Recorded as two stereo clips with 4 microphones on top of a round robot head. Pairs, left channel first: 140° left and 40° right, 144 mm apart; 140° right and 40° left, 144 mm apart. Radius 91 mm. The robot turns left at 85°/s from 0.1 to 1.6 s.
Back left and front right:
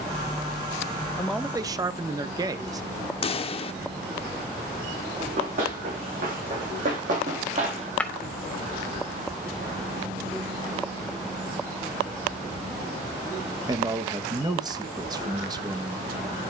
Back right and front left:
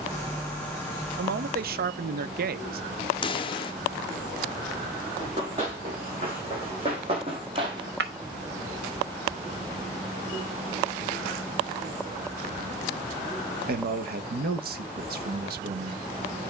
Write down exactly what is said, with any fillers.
The moment they sharpen in their gaze, and I will have no secrets from this woman.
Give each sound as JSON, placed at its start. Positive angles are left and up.
{"t": 1.2, "sound": "a man speaking", "azimuth_deg": 60, "distance_m": 0.6}
{"t": 3.2, "sound": "a pop", "azimuth_deg": 175, "distance_m": 0.6}
{"t": 5.2, "sound": "running footsteps", "azimuth_deg": -10, "distance_m": 5.0}
{"t": 8.0, "sound": "breaking glass", "azimuth_deg": 55, "distance_m": 0.9}
{"t": 13.7, "sound": "a man speaking", "azimuth_deg": 20, "distance_m": 0.9}